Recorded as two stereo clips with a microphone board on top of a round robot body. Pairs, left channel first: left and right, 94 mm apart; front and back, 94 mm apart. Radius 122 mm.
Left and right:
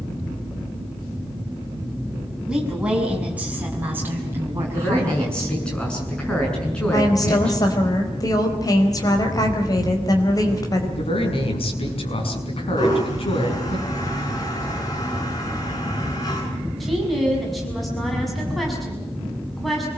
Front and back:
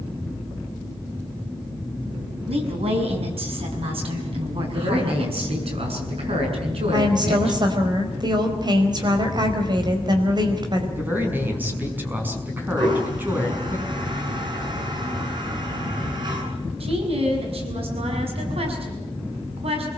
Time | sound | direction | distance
2.5 | a woman speaking | 175° right | 5.5 m
4.7 | a man speaking | 170° left | 7.5 m
6.9 | a woman speaking | 140° left | 5 m
11.0 | a man speaking | 110° left | 6 m
12.8 | a toilet flushing | 140° left | 7 m
16.8 | a woman speaking | straight behind | 6 m